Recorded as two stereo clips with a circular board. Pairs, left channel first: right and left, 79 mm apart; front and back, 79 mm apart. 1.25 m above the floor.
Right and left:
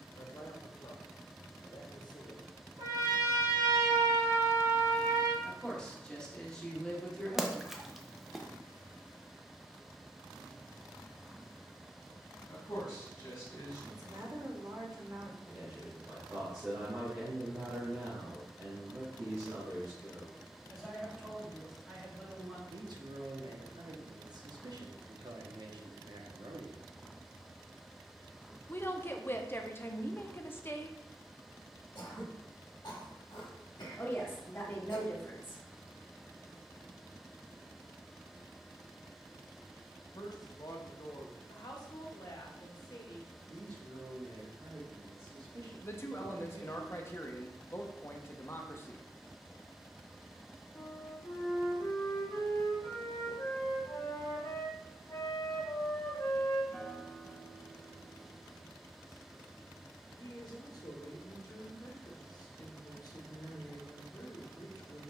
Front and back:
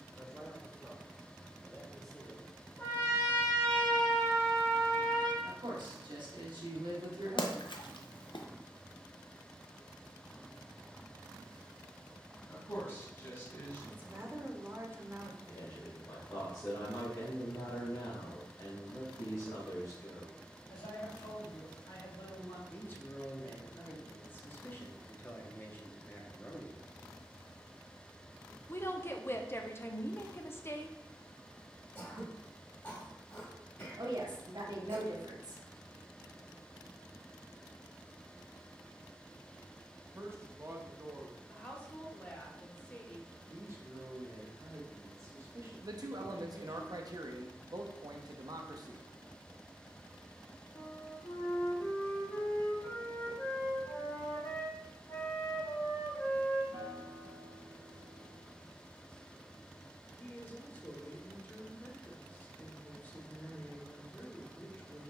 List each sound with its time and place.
0.2 s a man speaking: 80° right, 1.1 m
2.8 s a trumpet: 55° left, 2.5 m
5.4 s a man speaking: 170° right, 1.4 m
7.4 s a splash: straight ahead, 0.5 m
12.5 s a man speaking: 55° right, 1.7 m
13.9 s a woman speaking: 120° left, 1.0 m
15.5 s a man speaking: 40° left, 1.8 m
20.7 s a man speaking: 5° left, 2.5 m
22.7 s a man speaking: 60° left, 0.9 m
28.7 s a woman speaking: 40° right, 0.5 m
31.9 s throat clearing: 60° right, 1.4 m
34.0 s a woman speaking: 155° right, 1.1 m
40.1 s a man speaking: 125° right, 0.8 m
41.5 s a woman speaking: 70° right, 1.1 m
43.5 s a man speaking: 125° left, 1.4 m
45.8 s a man speaking: 150° right, 0.7 m
50.8 s a flute: 45° right, 1.1 m
56.7 s a guitar: straight behind, 0.9 m
60.2 s a woman speaking: 60° right, 1.1 m